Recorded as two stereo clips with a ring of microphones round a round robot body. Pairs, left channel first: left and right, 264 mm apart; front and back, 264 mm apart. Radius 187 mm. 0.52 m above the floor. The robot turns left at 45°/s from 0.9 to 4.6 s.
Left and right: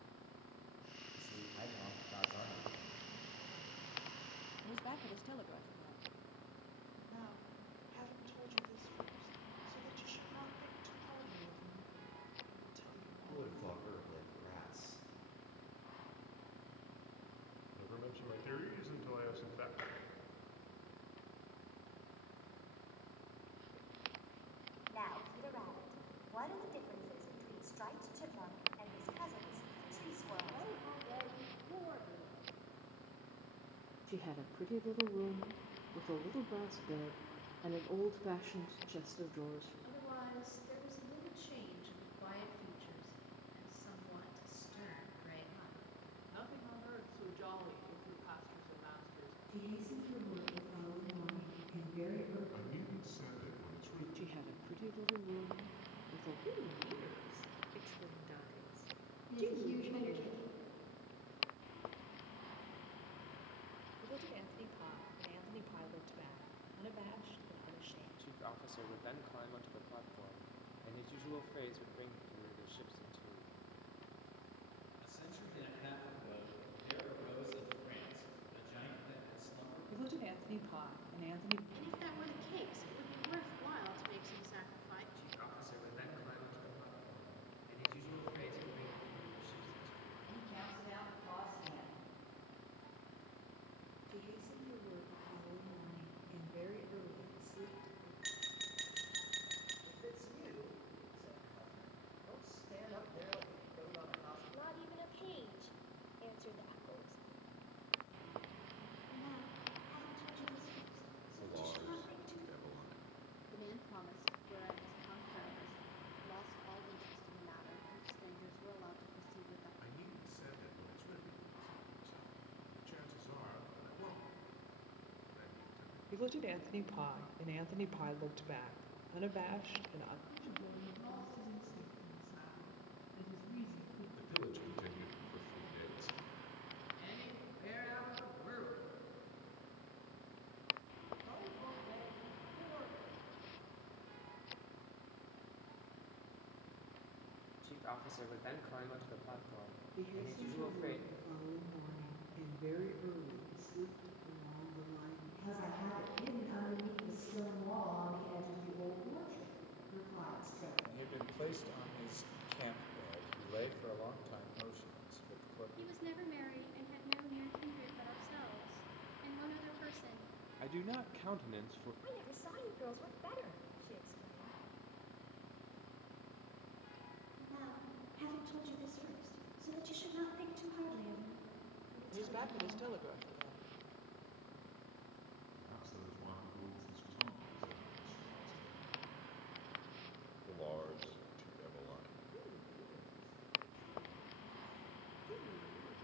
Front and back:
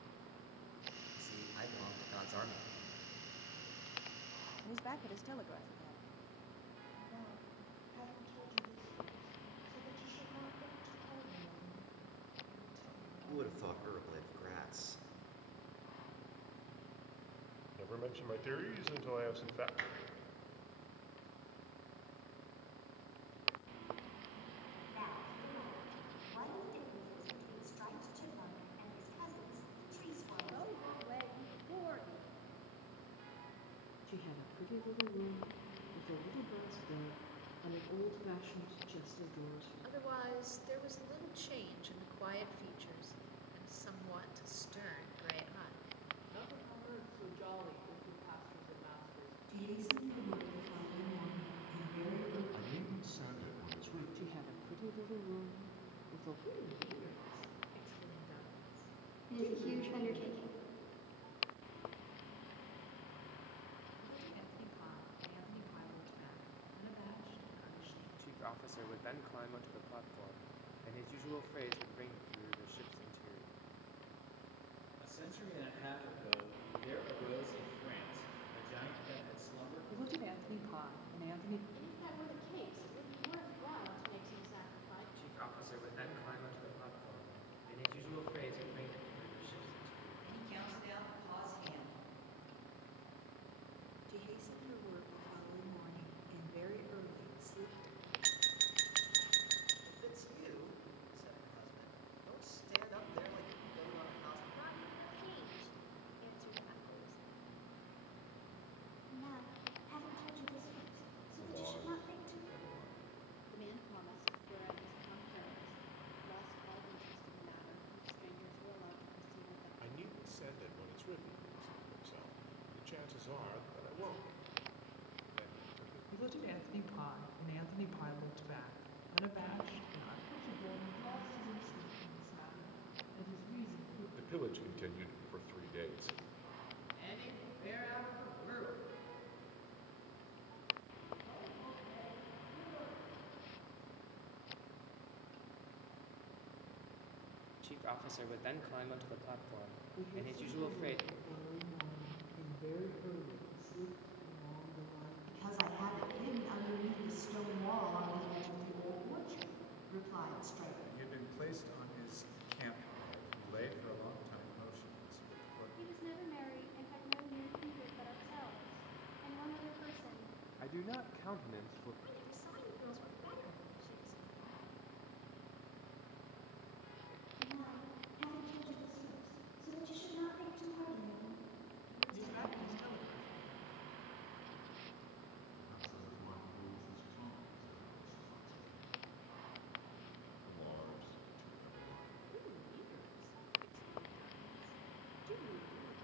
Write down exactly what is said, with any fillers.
See, I belong to God's army. And he's back at his telegraph again. Now, having told you these things, so that you should know what to call me, tell you who would have thought Heracles Gratz? Never mention my theories until I have some fact. Now for the rabbit. What are the differences between striped chipmunk and his cousins, tree squirrels? She had a pretty little room with a little brass bed and an old-fashioned chest of drawers. Otherwise, there was little change in the quiet features and somewhat stern gray eye. Nothing on earth so jolly for two pastors and masters. She hastened for work the following morning in a very early... A mutant Santa on its route. She had a pretty little room with a... Years, exclaimed Dawkins. It is a huge undertaking. He looked at Anthony Pye, and Anthony Pye looked back, unabashed and unashamed. The chief officer would then climb onto the platform, and his usual phrase would ring through the ship's interior. A century and a half ago, there arose in France a giant that had slumbered... He looked at Anthony Pye, and Anthony... If that were the case, it would be worthwhile to make some sacrifice. The chief officer would then climb onto the platform, and his usual phrase would ring through the ship's interior. Then he counts down pause ten. She hastened for work the following morning, and very early, sleep... If it's you, said her husband, don't stand up there like a goat on a house... Not even a page, answered Apples. Now, having told you this first, so that you should not think too... Eveline. The man promised, whereat his conferers lost all interest in the matter until strangers were allowed to proceed with them. I needn't send it when it's written, said himself. The chances are that I won't. Then he took it. He looked at Anthony Pye, and Anthony Pye looked back, unabashed and un... Which of them lost his instinct for this matter, and his reason for... The pillage continued for three days. Anywhere out of the world. Telephone bank border. The chief officer would then climb onto the platform, and his usual phrase... The following morning, and very early, slipped along the line. Because I have it hidden underneath the stone wall on the edge of the old orchard, replied Strether. When he had been placed on his camp bed, he lay for a long time motionless, with quote... He was never married and had no near kindred but ourselves, and one other person. I do not countenance for... I never saw you girls work better, she exclaimed. Now, having told you this first, so that you should not think too hardly of him. He's back at his telegraph again. Perhaps that is why he holds his tongue, said Apples surprised. The Lars to Eveline. Good news, exclaimed Dawkins. Do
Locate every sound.
1.2 s a man speaking: 145° right, 2.5 m; by 2.7 s 145° left, 2.5 m
4.6 s a woman speaking: 60° left, 0.7 m
7.0 s a woman speaking: 100° right, 2 m
13.3 s a man speaking: 155° left, 1.8 m
17.8 s a man speaking: 90° left, 2 m
19.8 s tapping: 140° left, 3 m
24.9 s a woman speaking: 10° left, 4.5 m
30.5 s a woman speaking: 155° right, 1.1 m
34.1 s a woman speaking: 10° right, 1.0 m
39.8 s a woman speaking: 150° left, 1.8 m
46.3 s a woman speaking: 120° right, 1.8 m
49.5 s a woman speaking: 155° right, 6 m
52.5 s a man speaking: 110° left, 3.5 m
54.1 s a woman speaking: 115° right, 0.7 m
56.5 s a woman speaking: 50° right, 1.9 m
59.3 s a woman speaking: 85° left, 6 m
64.0 s a woman speaking: 30° right, 2.5 m
68.2 s a man speaking: 60° left, 0.9 m
75.0 s a man speaking: 100° left, 8.5 m
79.9 s a woman speaking: 115° right, 1.3 m
81.7 s a woman speaking: 70° right, 1.9 m
85.2 s a man speaking: 85° left, 7.5 m
90.2 s a man speaking: 170° left, 9 m
94.1 s a woman speaking: 150° right, 1.6 m
98.2 s tapping: straight behind, 1.2 m
99.8 s a man speaking: 170° right, 2.5 m
104.5 s a woman speaking: 25° left, 2 m
109.1 s a woman speaking: 80° left, 6 m
111.4 s a man speaking: 75° right, 1.9 m
113.5 s a woman speaking: 30° left, 1.1 m
119.8 s a man speaking: 120° left, 2 m
126.1 s a woman speaking: 35° right, 1.4 m
130.3 s a woman speaking: 65° left, 7 m
134.2 s a man speaking: 100° left, 2 m
136.9 s a woman speaking: 60° left, 6.5 m
141.2 s a woman speaking: 75° right, 3.5 m
147.6 s a man speaking: 155° left, 1.2 m
150.0 s a woman speaking: 70° right, 1.6 m
155.3 s a woman speaking: 155° left, 4.5 m
160.8 s a man speaking: 25° left, 2.5 m
165.8 s a woman speaking: 80° right, 1.6 m
170.6 s a man speaking: 65° right, 0.7 m
172.0 s a woman speaking: 10° left, 2.5 m
177.4 s a woman speaking: 75° right, 6.5 m
182.1 s a woman speaking: 25° right, 2 m
185.6 s a man speaking: 50° right, 4 m
190.5 s a man speaking: 5° left, 2.5 m
192.3 s a woman speaking: 175° left, 1.6 m